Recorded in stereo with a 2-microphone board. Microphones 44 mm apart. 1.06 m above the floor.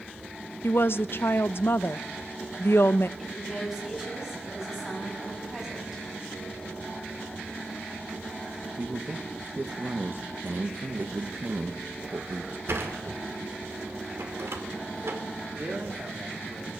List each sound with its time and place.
0.6 s a woman speaking: 60° left (ahead or behind), 0.6 m
3.2 s a woman speaking: 10° right (ahead or behind), 7.5 m
8.8 s a man speaking: 50° right (ahead or behind), 1.1 m
12.7 s a sliding door: 80° right, 2 m
15.6 s a man speaking: 65° right (ahead or behind), 3.5 m